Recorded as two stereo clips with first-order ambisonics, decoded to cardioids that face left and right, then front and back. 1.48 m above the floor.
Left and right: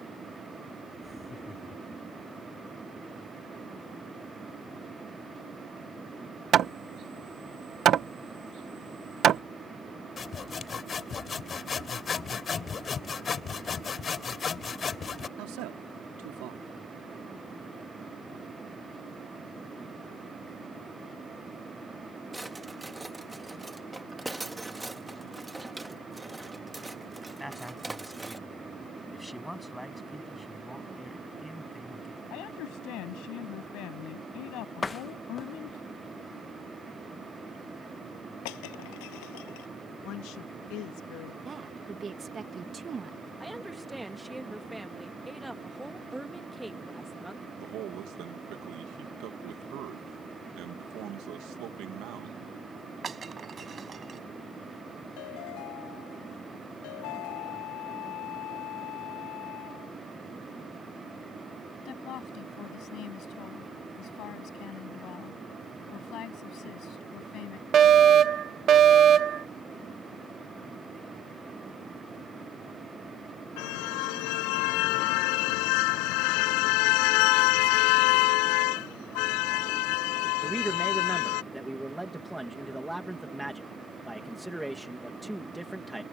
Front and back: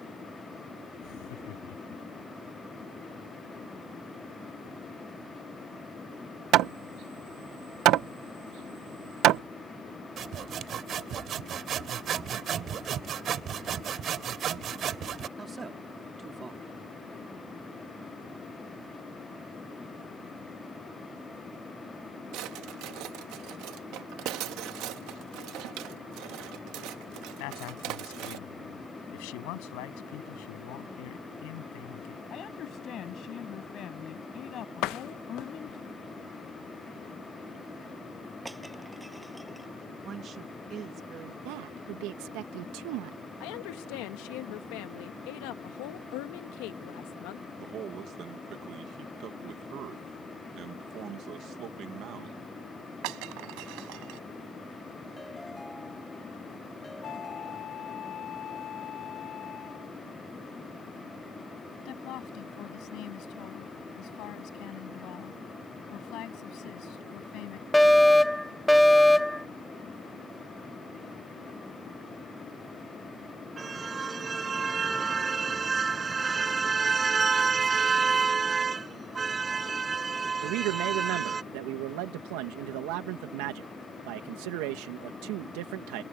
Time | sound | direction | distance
1.0 | laughter | 10° left | ?
6.5 | hammering | 140° right | ?
10.2 | sawing | 145° left | ?
15.4 | a man speaking | 105° right | ?
22.3 | a drawer | 170° right | ?
27.4 | a man speaking | straight ahead | ?
32.3 | a woman speaking | 55° left | ?
34.8 | a door slam | 15° left | ?
38.5 | breaking glass | 90° left | ?
40.0 | a woman speaking | 120° left | ?
41.5 | a woman speaking | 155° right | ?
43.4 | a woman speaking | 5° right | ?
47.6 | a man speaking | 130° right | ?
53.0 | breaking glass | 155° right | ?
55.2 | a ringtone | 80° left | ?
57.0 | a flute | 55° left | ?
61.9 | a woman speaking | 40° left | ?
67.7 | a fire alarm | 80° right | ?
73.6 | a car horn | 105° left | ?
80.4 | a man speaking | 175° right | ?